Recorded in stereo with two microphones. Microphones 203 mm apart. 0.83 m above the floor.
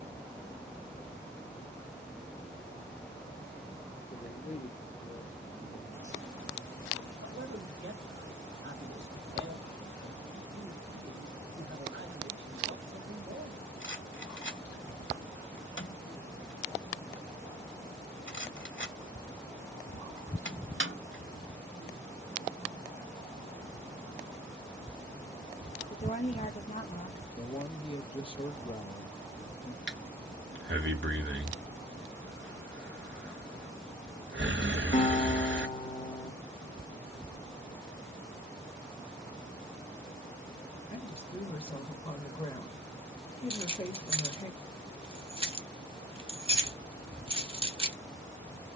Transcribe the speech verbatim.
The one in the yard does not lock. The one he had just heard growling. Heavy breathing. I just threw myself upon the ground, hid her face from her head.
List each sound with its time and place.
4.1 s a man speaking: 35° left (ahead or behind), 1.0 m
7.2 s a man speaking: 65° right (ahead or behind), 1.5 m
13.8 s a rattle: 65° left (ahead or behind), 2 m
20.8 s a snare drum: 75° right (ahead or behind), 1.4 m
25.9 s a woman speaking: 35° left (ahead or behind), 0.9 m
27.3 s a man speaking: 25° left (ahead or behind), 1.1 m
29.9 s breathing: 65° right (ahead or behind), 1.6 m
34.9 s a guitar: 40° left (ahead or behind), 1.1 m
40.9 s a woman speaking: 30° left (ahead or behind), 1.5 m
43.5 s keys jangling: 25° right (ahead or behind), 1.1 m